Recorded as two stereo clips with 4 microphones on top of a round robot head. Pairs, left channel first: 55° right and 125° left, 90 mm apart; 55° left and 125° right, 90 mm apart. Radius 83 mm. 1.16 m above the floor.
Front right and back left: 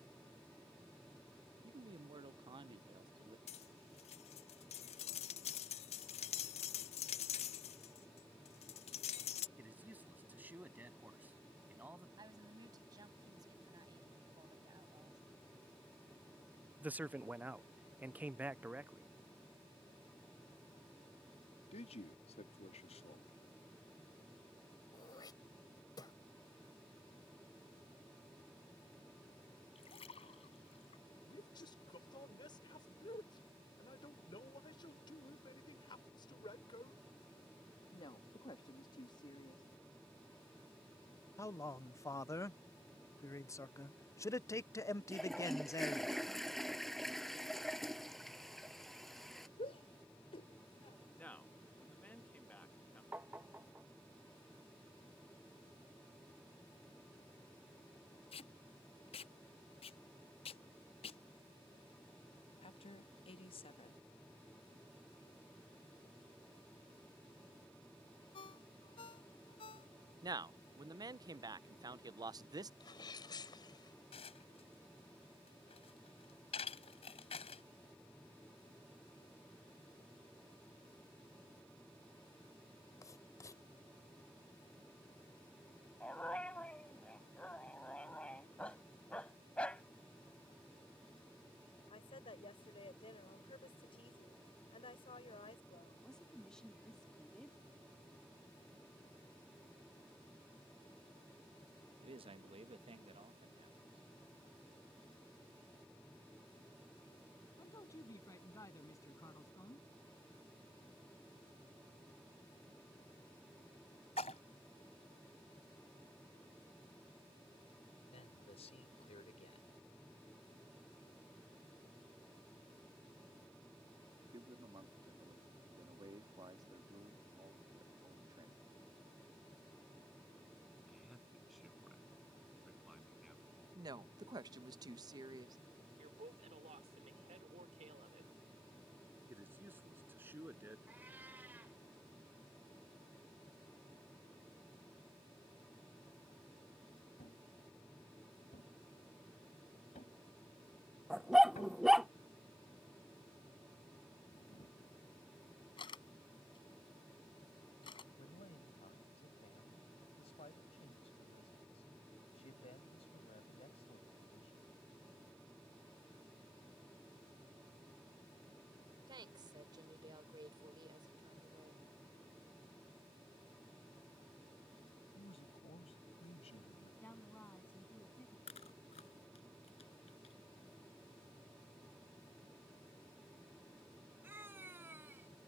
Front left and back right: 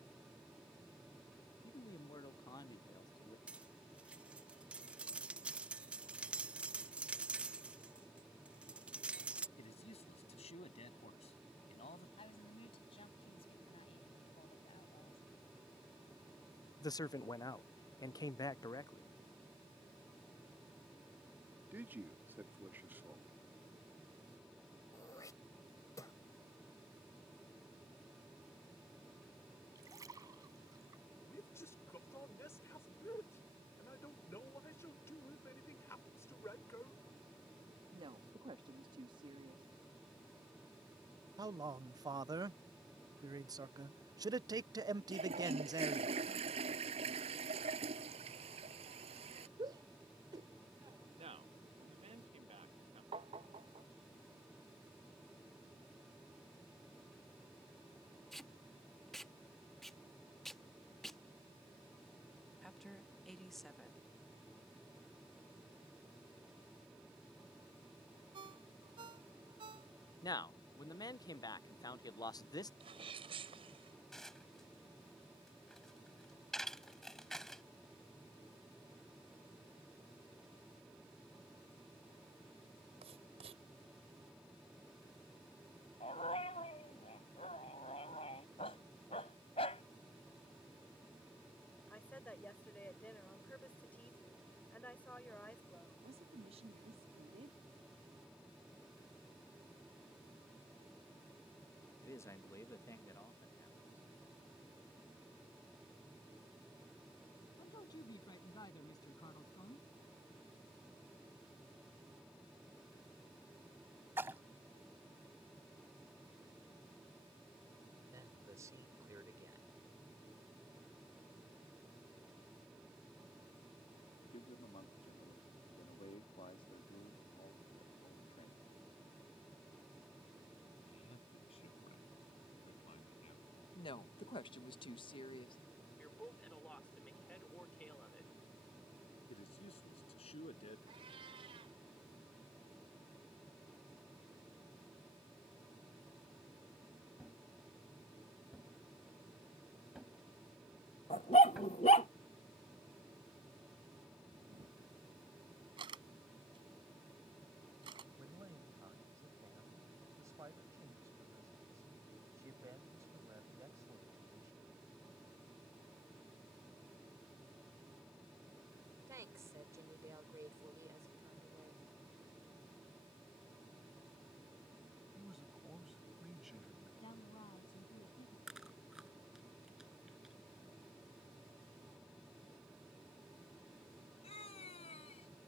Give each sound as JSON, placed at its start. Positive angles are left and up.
{"t": 1.6, "sound": "a man speaking", "azimuth_deg": 95}
{"t": 3.5, "sound": "cutlery clinking", "azimuth_deg": -50}
{"t": 9.6, "sound": "a man speaking", "azimuth_deg": 55}
{"t": 12.2, "sound": "a woman speaking", "azimuth_deg": 80}
{"t": 16.8, "sound": "a man speaking", "azimuth_deg": 60}
{"t": 21.7, "sound": "a man speaking", "azimuth_deg": -55}
{"t": 24.9, "sound": "throat clearing", "azimuth_deg": -5}
{"t": 29.8, "sound": "a splash", "azimuth_deg": -70}
{"t": 31.2, "sound": "a man speaking", "azimuth_deg": -10}
{"t": 37.9, "sound": "a woman speaking", "azimuth_deg": -90}
{"t": 41.4, "sound": "a man speaking", "azimuth_deg": -100}
{"t": 45.1, "sound": "a toilet flushing", "azimuth_deg": -140}
{"t": 49.6, "sound": "a shout", "azimuth_deg": -80}
{"t": 51.2, "sound": "a man speaking", "azimuth_deg": -125}
{"t": 53.1, "sound": "tapping", "azimuth_deg": -155}
{"t": 58.3, "sound": "tape being pulled", "azimuth_deg": -35}
{"t": 62.6, "sound": "a woman speaking", "azimuth_deg": -35}
{"t": 68.3, "sound": "a ringtone", "azimuth_deg": -85}
{"t": 70.2, "sound": "a man speaking", "azimuth_deg": 90}
{"t": 72.8, "sound": "a sneeze", "azimuth_deg": -100}
{"t": 74.1, "sound": "dishes clattering", "azimuth_deg": -30}
{"t": 83.0, "sound": "writing", "azimuth_deg": -110}
{"t": 86.0, "sound": "a dog barking", "azimuth_deg": 25}
{"t": 91.9, "sound": "a woman speaking", "azimuth_deg": -20}
{"t": 96.0, "sound": "a woman speaking", "azimuth_deg": -135}
{"t": 102.0, "sound": "a man speaking", "azimuth_deg": 115}
{"t": 107.6, "sound": "a man speaking", "azimuth_deg": 5}
{"t": 114.2, "sound": "a splash", "azimuth_deg": -65}
{"t": 118.1, "sound": "a man speaking", "azimuth_deg": -65}
{"t": 124.2, "sound": "a man speaking", "azimuth_deg": 80}
{"t": 130.9, "sound": "a man speaking", "azimuth_deg": 40}
{"t": 133.8, "sound": "a woman speaking", "azimuth_deg": 80}
{"t": 136.0, "sound": "a woman speaking", "azimuth_deg": 130}
{"t": 139.3, "sound": "a man speaking", "azimuth_deg": 60}
{"t": 140.9, "sound": "a cat meowing", "azimuth_deg": -160}
{"t": 147.2, "sound": "a thud", "azimuth_deg": -40}
{"t": 151.1, "sound": "a dog barking", "azimuth_deg": 45}
{"t": 154.3, "sound": "a camera shutter", "azimuth_deg": -90}
{"t": 158.2, "sound": "a man speaking", "azimuth_deg": -65}
{"t": 169.1, "sound": "a woman speaking", "azimuth_deg": 170}
{"t": 175.2, "sound": "a man speaking", "azimuth_deg": -40}
{"t": 177.0, "sound": "a woman speaking", "azimuth_deg": 20}
{"t": 178.5, "sound": "chewing", "azimuth_deg": -40}
{"t": 184.2, "sound": "a scream", "azimuth_deg": 60}